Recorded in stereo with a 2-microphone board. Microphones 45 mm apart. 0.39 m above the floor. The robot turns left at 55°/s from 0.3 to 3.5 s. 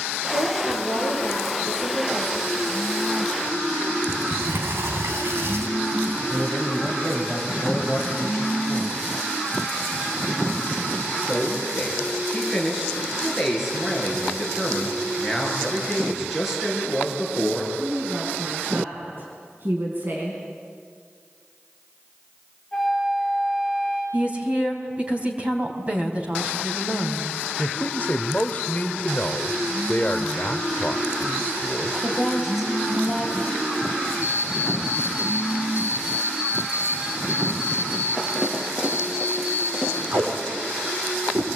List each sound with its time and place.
0.3 s a woman speaking: 95° left, 7 m; by 2.5 s 25° right, 7 m
4.1 s a sliding door: 65° right (ahead or behind), 3 m
6.3 s a man speaking: 15° right (ahead or behind), 2.5 m
11.3 s a man speaking: 5° right (ahead or behind), 6.5 m
17.8 s a woman speaking: 50° right (ahead or behind), 4 m
22.7 s a flute: 10° left (ahead or behind), 9 m
24.1 s a woman speaking: 30° right (ahead or behind), 3 m
27.6 s a man speaking: 35° left (ahead or behind), 1.0 m
32.0 s a woman speaking: 5° right (ahead or behind), 7.5 m
34.2 s an alarm clock: 15° right (ahead or behind), 3.5 m
40.1 s tape being pulled: 60° right (ahead or behind), 5 m